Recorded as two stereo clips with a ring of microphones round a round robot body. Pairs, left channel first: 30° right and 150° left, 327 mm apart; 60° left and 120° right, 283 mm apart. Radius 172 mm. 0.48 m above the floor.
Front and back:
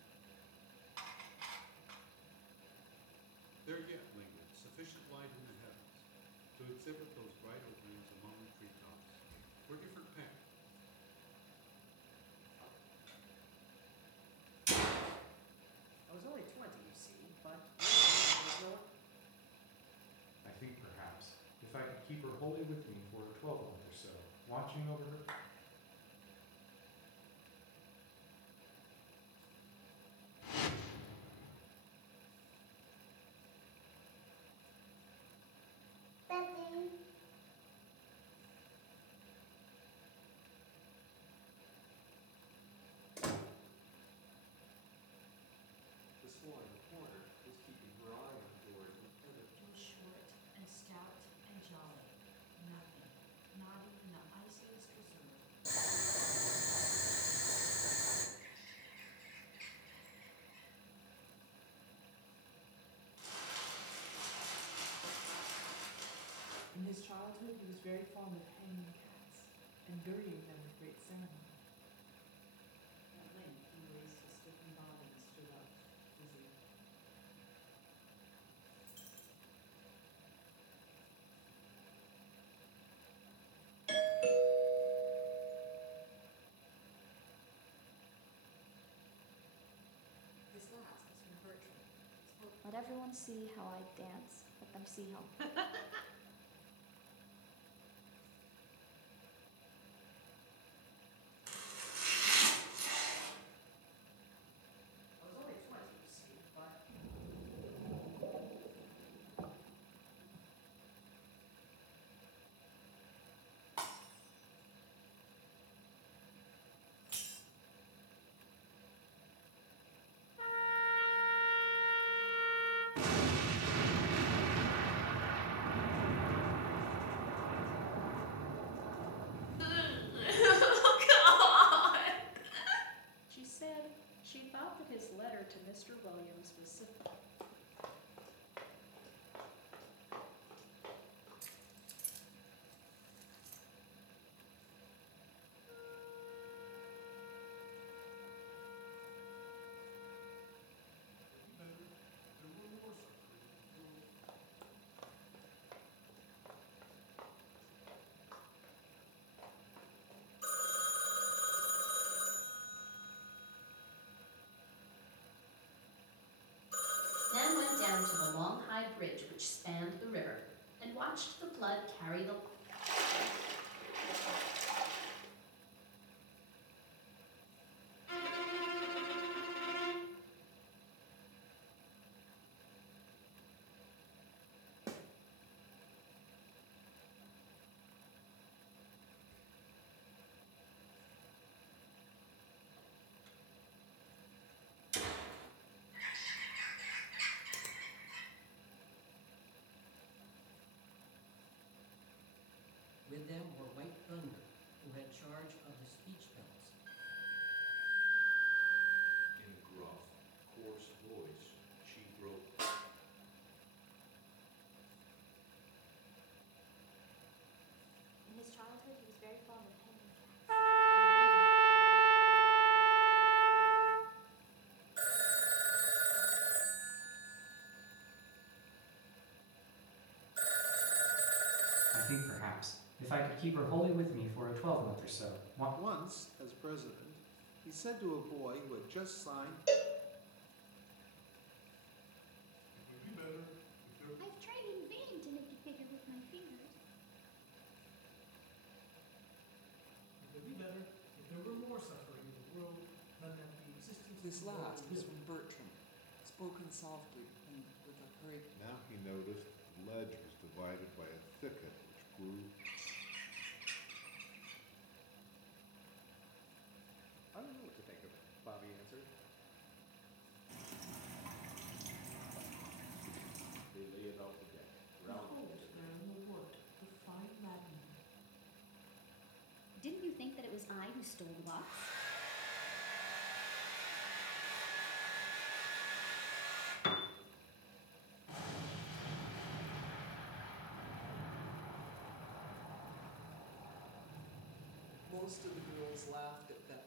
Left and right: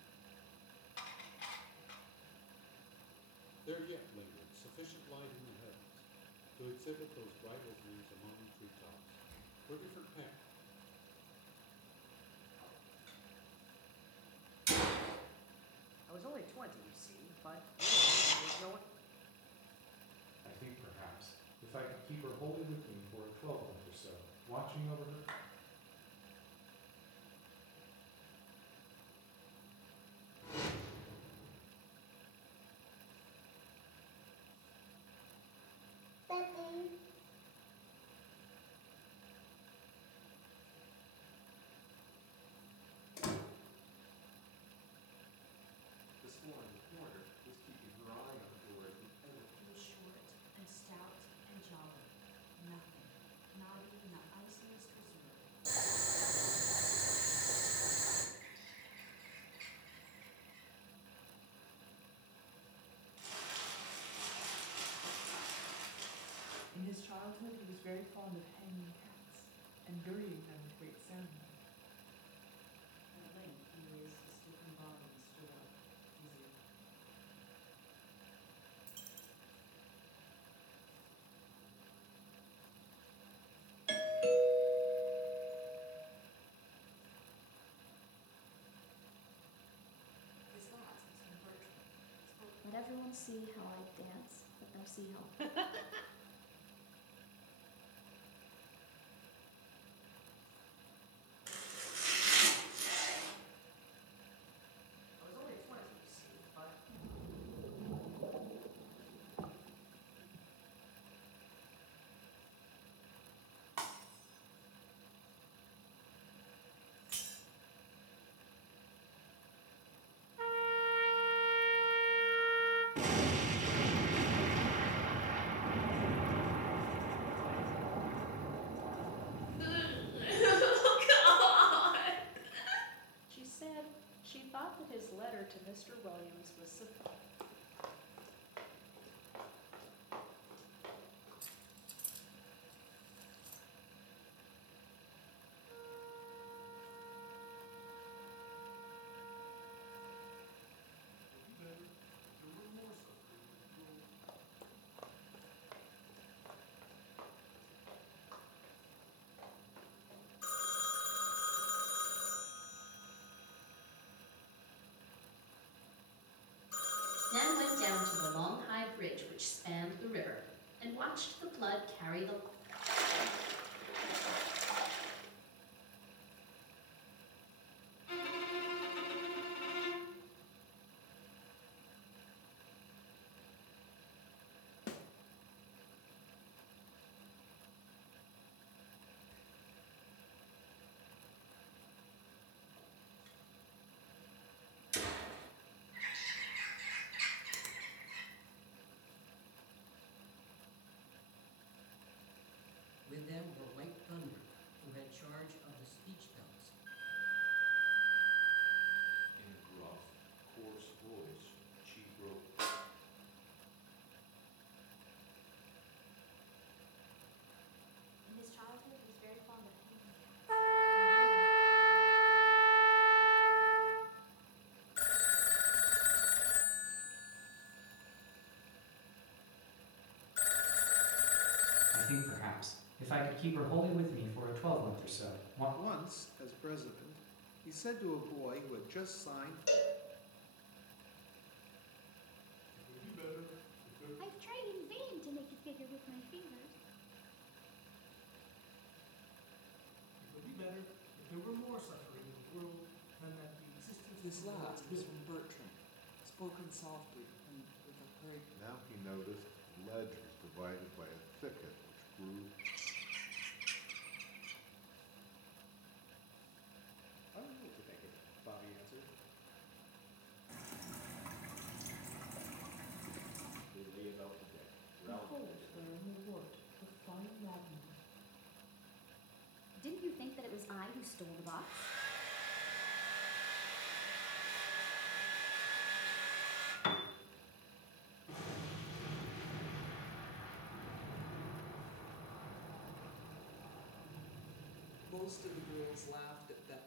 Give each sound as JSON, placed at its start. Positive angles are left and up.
{"t": 1.0, "sound": "dishes clattering", "azimuth_deg": 105, "distance_m": 1.1}
{"t": 3.7, "sound": "a man speaking", "azimuth_deg": 125, "distance_m": 1.0}
{"t": 9.3, "sound": "a door slam", "azimuth_deg": -140, "distance_m": 3.5}
{"t": 16.1, "sound": "a man speaking", "azimuth_deg": 160, "distance_m": 1.0}
{"t": 17.8, "sound": "a camera shutter", "azimuth_deg": 125, "distance_m": 1.1}
{"t": 20.4, "sound": "a man speaking", "azimuth_deg": -55, "distance_m": 1.3}
{"t": 25.3, "sound": "a clap", "azimuth_deg": -130, "distance_m": 3.0}
{"t": 30.4, "sound": "a whoosh", "azimuth_deg": -20, "distance_m": 0.8}
{"t": 36.3, "sound": "a child speaking", "azimuth_deg": 165, "distance_m": 1.0}
{"t": 43.2, "sound": "a door slam", "azimuth_deg": 60, "distance_m": 1.5}
{"t": 46.2, "sound": "a woman speaking", "azimuth_deg": -145, "distance_m": 1.5}
{"t": 49.6, "sound": "a woman speaking", "azimuth_deg": -145, "distance_m": 3.5}
{"t": 55.6, "sound": "boiling", "azimuth_deg": -100, "distance_m": 3.5}
{"t": 58.3, "sound": "a bird", "azimuth_deg": -95, "distance_m": 3.5}
{"t": 63.2, "sound": "crumpling", "azimuth_deg": -130, "distance_m": 3.0}
{"t": 66.7, "sound": "a woman speaking", "azimuth_deg": -150, "distance_m": 1.0}
{"t": 73.1, "sound": "a woman speaking", "azimuth_deg": 35, "distance_m": 1.9}
{"t": 78.9, "sound": "a dropped coin", "azimuth_deg": -125, "distance_m": 1.1}
{"t": 83.9, "sound": "a doorbell", "azimuth_deg": -145, "distance_m": 2.0}
{"t": 90.5, "sound": "a woman speaking", "azimuth_deg": -95, "distance_m": 3.5}
{"t": 92.6, "sound": "a woman speaking", "azimuth_deg": 65, "distance_m": 0.9}
{"t": 95.4, "sound": "laughter", "azimuth_deg": -175, "distance_m": 1.1}
{"t": 101.5, "sound": "chopping", "azimuth_deg": -155, "distance_m": 2.0}
{"t": 105.2, "sound": "a man speaking", "azimuth_deg": -95, "distance_m": 2.5}
{"t": 106.9, "sound": "a splash", "azimuth_deg": -160, "distance_m": 0.7}
{"t": 113.8, "sound": "breaking glass", "azimuth_deg": -135, "distance_m": 3.0}
{"t": 120.4, "sound": "a trumpet", "azimuth_deg": -105, "distance_m": 0.8}
{"t": 123.0, "sound": "an explosion", "azimuth_deg": 180, "distance_m": 0.8}
{"t": 129.6, "sound": "crying", "azimuth_deg": -5, "distance_m": 1.2}
{"t": 133.3, "sound": "a woman speaking", "azimuth_deg": -25, "distance_m": 1.1}
{"t": 137.0, "sound": "running footsteps", "azimuth_deg": -70, "distance_m": 0.5}
{"t": 141.4, "sound": "keys jangling", "azimuth_deg": 180, "distance_m": 0.8}
{"t": 145.7, "sound": "a flute", "azimuth_deg": -125, "distance_m": 1.8}
{"t": 151.2, "sound": "a man speaking", "azimuth_deg": -125, "distance_m": 3.5}
{"t": 154.2, "sound": "running footsteps", "azimuth_deg": 95, "distance_m": 0.9}
{"t": 160.4, "sound": "a phone ringing", "azimuth_deg": 40, "distance_m": 1.2}
{"t": 167.3, "sound": "a woman speaking", "azimuth_deg": -130, "distance_m": 3.5}
{"t": 172.4, "sound": "a splash", "azimuth_deg": -150, "distance_m": 0.9}
{"t": 178.1, "sound": "a violin", "azimuth_deg": 25, "distance_m": 1.5}
{"t": 184.9, "sound": "a snare drum", "azimuth_deg": 70, "distance_m": 0.8}
{"t": 189.3, "sound": "a door slam", "azimuth_deg": -160, "distance_m": 1.2}
{"t": 195.9, "sound": "a bird", "azimuth_deg": -150, "distance_m": 3.5}
{"t": 197.5, "sound": "a finger snap", "azimuth_deg": -95, "distance_m": 1.0}
{"t": 203.1, "sound": "a man speaking", "azimuth_deg": -160, "distance_m": 2.5}
{"t": 206.9, "sound": "a flute", "azimuth_deg": -160, "distance_m": 2.5}
{"t": 209.4, "sound": "a man speaking", "azimuth_deg": 110, "distance_m": 1.6}
{"t": 212.6, "sound": "a snare drum", "azimuth_deg": -140, "distance_m": 2.5}
{"t": 218.2, "sound": "a woman speaking", "azimuth_deg": -120, "distance_m": 1.1}
{"t": 220.5, "sound": "a trumpet", "azimuth_deg": 165, "distance_m": 0.7}
{"t": 225.0, "sound": "a phone ringing", "azimuth_deg": 75, "distance_m": 0.9}
{"t": 231.9, "sound": "a man speaking", "azimuth_deg": -140, "distance_m": 4.0}
{"t": 235.8, "sound": "a man speaking", "azimuth_deg": 90, "distance_m": 0.8}
{"t": 239.7, "sound": "a cowbell", "azimuth_deg": 55, "distance_m": 1.9}
{"t": 242.7, "sound": "a man speaking", "azimuth_deg": -10, "distance_m": 2.5}
{"t": 244.2, "sound": "a man speaking", "azimuth_deg": 160, "distance_m": 0.9}
{"t": 250.2, "sound": "a man speaking", "azimuth_deg": -145, "distance_m": 3.5}
{"t": 254.2, "sound": "a woman speaking", "azimuth_deg": 20, "distance_m": 0.8}
{"t": 258.6, "sound": "a man speaking", "azimuth_deg": -60, "distance_m": 0.7}
{"t": 262.6, "sound": "a bird", "azimuth_deg": -125, "distance_m": 0.8}
{"t": 267.3, "sound": "a man speaking", "azimuth_deg": 50, "distance_m": 0.7}
{"t": 270.5, "sound": "dripping", "azimuth_deg": 175, "distance_m": 1.1}
{"t": 273.7, "sound": "a man speaking", "azimuth_deg": -90, "distance_m": 1.0}
{"t": 275.1, "sound": "a woman speaking", "azimuth_deg": -15, "distance_m": 1.6}
{"t": 279.8, "sound": "a woman speaking", "azimuth_deg": -10, "distance_m": 0.8}
{"t": 281.5, "sound": "a hair dryer", "azimuth_deg": -130, "distance_m": 4.0}
{"t": 286.8, "sound": "a piano", "azimuth_deg": 35, "distance_m": 0.6}
{"t": 288.3, "sound": "an explosion", "azimuth_deg": -20, "distance_m": 2.0}
{"t": 295.1, "sound": "a woman speaking", "azimuth_deg": 95, "distance_m": 1.3}